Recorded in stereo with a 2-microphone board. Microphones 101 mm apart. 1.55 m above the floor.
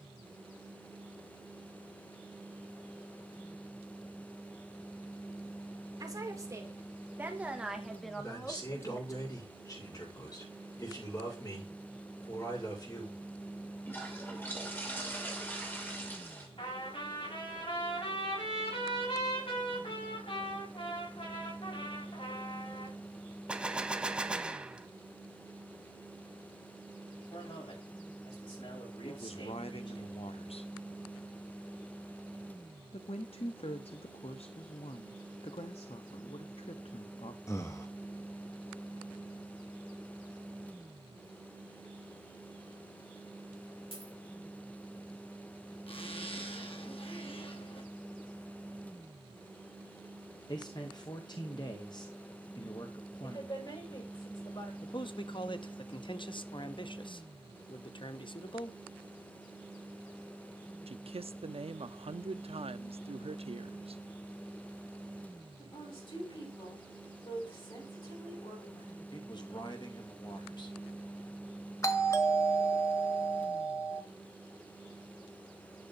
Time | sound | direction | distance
6.0 | a woman speaking | 35° right (ahead or behind) | 3 m
8.2 | a man speaking | 40° left (ahead or behind) | 6.5 m
13.9 | a toilet flushing | 20° left (ahead or behind) | 2.5 m
16.6 | a trumpet | 70° left (ahead or behind) | 6 m
23.5 | a gunshot | 10° right (ahead or behind) | 0.7 m
27.3 | a man speaking | 65° left (ahead or behind) | 7.5 m
29.0 | a man speaking | 75° left (ahead or behind) | 1.0 m
32.9 | a woman speaking | 80° left | 0.6 m
37.5 | breathing | 30° left (ahead or behind) | 1.2 m
43.9 | a dropped coin | 65° left (ahead or behind) | 5.5 m
45.9 | a zipper | 65° left (ahead or behind) | 2.0 m
50.5 | a man speaking | 45° left (ahead or behind) | 0.9 m
53.2 | a woman speaking | 55° left (ahead or behind) | 8 m
54.8 | a man speaking | 55° left (ahead or behind) | 0.7 m
60.9 | a man speaking | 75° right (ahead or behind) | 0.5 m
65.6 | a woman speaking | 55° left (ahead or behind) | 8 m
69.1 | a man speaking | 45° left (ahead or behind) | 1.7 m
71.8 | a doorbell | 30° left (ahead or behind) | 0.9 m